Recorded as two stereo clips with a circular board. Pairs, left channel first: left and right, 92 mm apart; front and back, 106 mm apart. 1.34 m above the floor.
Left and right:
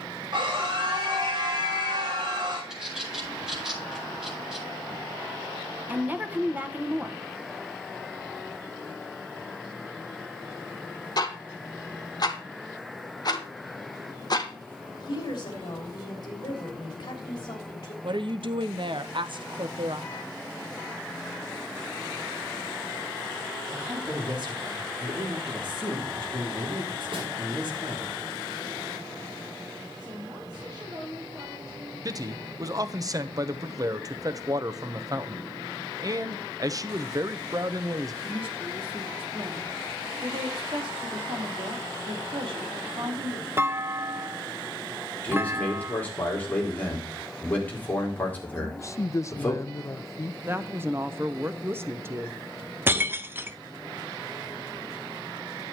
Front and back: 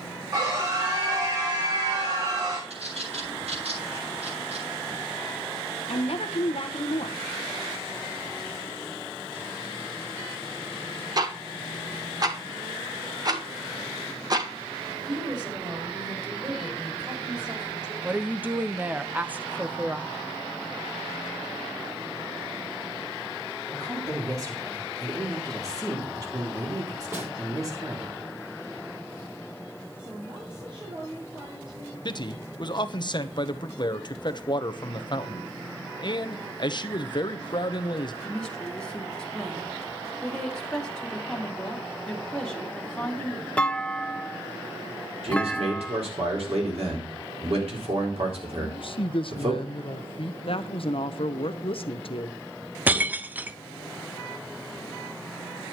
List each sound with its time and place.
0.3 s a scream: 125° right, 4 m; by 2.6 s 130° right, 2 m
2.7 s a bird: 175° right, 9.5 m
5.9 s a woman speaking: 20° right, 1.1 m
11.2 s ticking: 130° left, 1.5 m
15.0 s a woman speaking: 130° left, 3.5 m
18.0 s a woman speaking: 105° right, 0.8 m
23.7 s a woman speaking: 125° right, 4 m
27.1 s a snare drum: 115° right, 6 m
30.0 s a woman speaking: 140° right, 4 m
32.0 s a man speaking: 40° right, 0.9 m
38.2 s a woman speaking: 80° right, 2.5 m
43.6 s a clunk: 65° right, 0.6 m
45.2 s a man speaking: 160° left, 4.5 m
48.6 s a man speaking: 35° left, 0.6 m
50.5 s a woman speaking: 25° right, 0.9 m
52.9 s breaking glass: 125° right, 0.5 m